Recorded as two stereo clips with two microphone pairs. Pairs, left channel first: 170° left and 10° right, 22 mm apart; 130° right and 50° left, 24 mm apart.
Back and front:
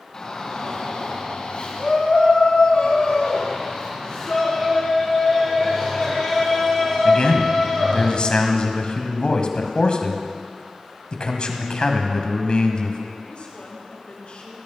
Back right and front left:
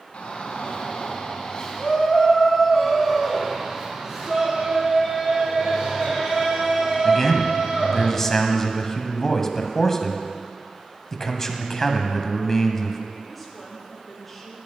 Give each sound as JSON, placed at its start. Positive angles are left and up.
{"t": 0.1, "sound": "a shout", "azimuth_deg": -135, "distance_m": 3.5}
{"t": 7.0, "sound": "a man speaking", "azimuth_deg": 165, "distance_m": 1.6}
{"t": 13.3, "sound": "a woman speaking", "azimuth_deg": 145, "distance_m": 4.0}